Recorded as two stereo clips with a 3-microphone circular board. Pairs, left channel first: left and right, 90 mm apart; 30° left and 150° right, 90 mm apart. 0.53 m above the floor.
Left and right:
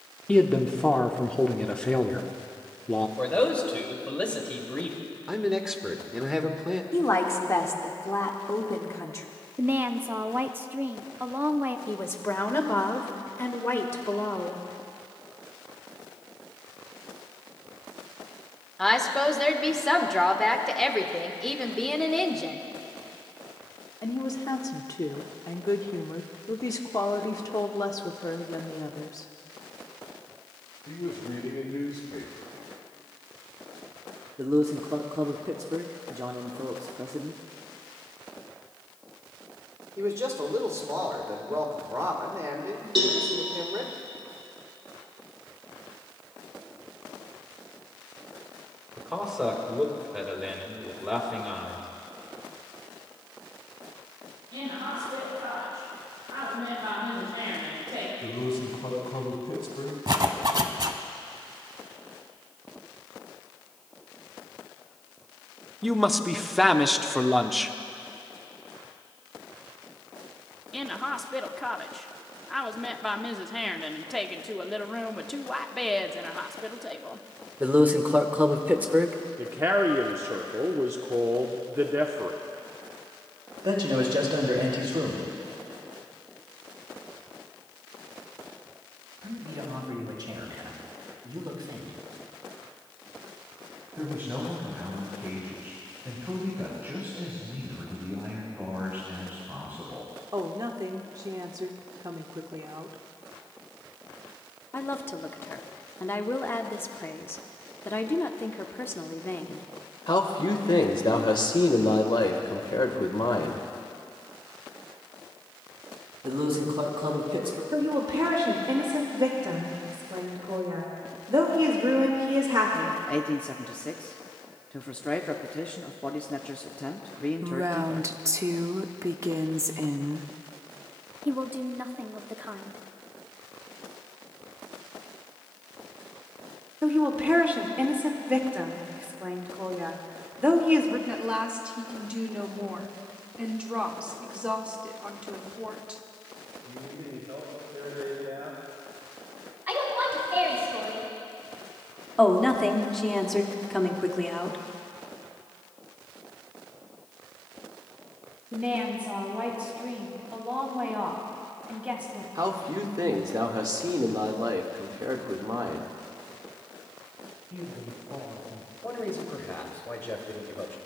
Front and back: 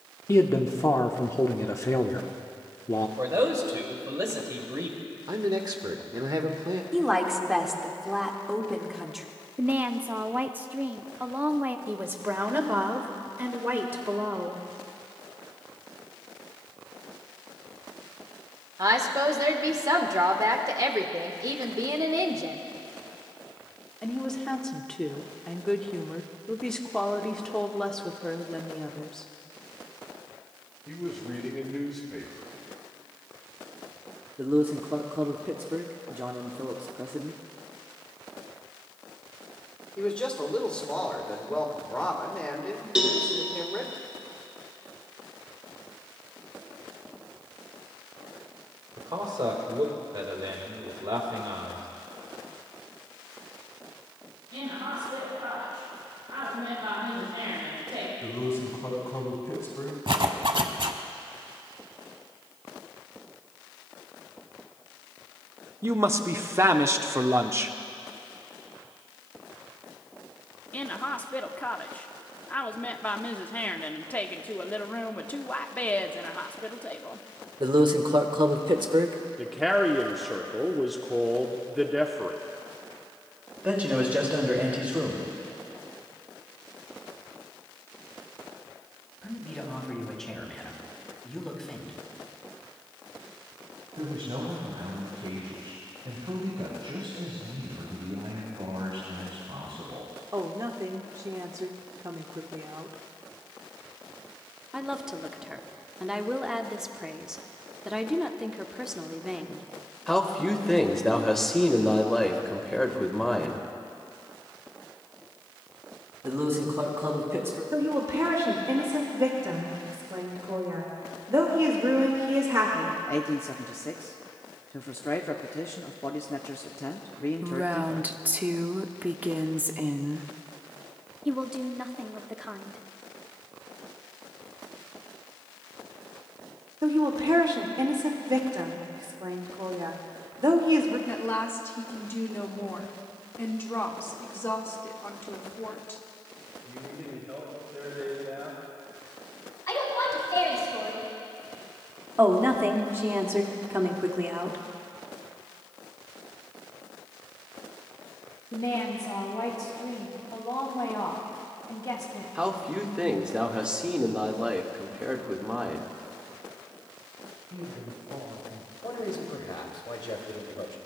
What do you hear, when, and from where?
0.3 s a man speaking: 20° left, 1.0 m
3.2 s a man speaking: 165° left, 2 m
5.3 s a man speaking: 170° right, 1.3 m
6.9 s a woman speaking: 125° left, 1.4 m
9.6 s a woman speaking: 115° right, 0.6 m
11.9 s a woman speaking: 150° left, 1.5 m
18.8 s a woman speaking: 175° left, 1.3 m
24.0 s a woman speaking: 110° left, 0.9 m
30.9 s a man speaking: 115° left, 1.6 m
34.4 s a man speaking: 100° right, 0.8 m
40.0 s a man speaking: 45° right, 2 m
43.0 s a cowbell: 65° right, 5 m
49.0 s a man speaking: 175° right, 2.5 m
54.5 s a woman speaking: 115° right, 5.5 m
58.2 s a man speaking: 85° left, 5 m
60.1 s a zipper: 130° right, 0.9 m
65.8 s a man speaking: straight behind, 0.7 m
70.7 s a woman speaking: 5° left, 0.7 m
77.6 s a man speaking: 160° right, 1.2 m
79.4 s a man speaking: 60° right, 0.8 m
83.6 s a man speaking: 80° right, 2 m
89.2 s a man speaking: 55° right, 3 m
94.0 s a man speaking: 155° right, 4 m
100.3 s a woman speaking: 115° right, 1.2 m
104.7 s a woman speaking: 130° left, 0.9 m
110.1 s a man speaking: 115° left, 1.5 m
116.2 s a man speaking: 90° right, 3 m
117.7 s a woman speaking: 110° right, 1.7 m
123.1 s a man speaking: 35° left, 0.7 m
127.4 s a woman speaking: 95° right, 0.7 m
131.2 s a woman speaking: 85° right, 0.7 m
136.8 s a woman speaking: 155° right, 1.6 m
141.1 s a woman speaking: 20° right, 1.5 m
146.7 s a man speaking: 75° right, 2.5 m
149.7 s a woman speaking: 20° right, 3.5 m
152.2 s a woman speaking: 175° left, 1.5 m
158.5 s a woman speaking: 15° right, 2.5 m
162.3 s a man speaking: 75° right, 1.4 m
167.5 s a man speaking: 150° right, 4 m
168.8 s a man speaking: 25° left, 2 m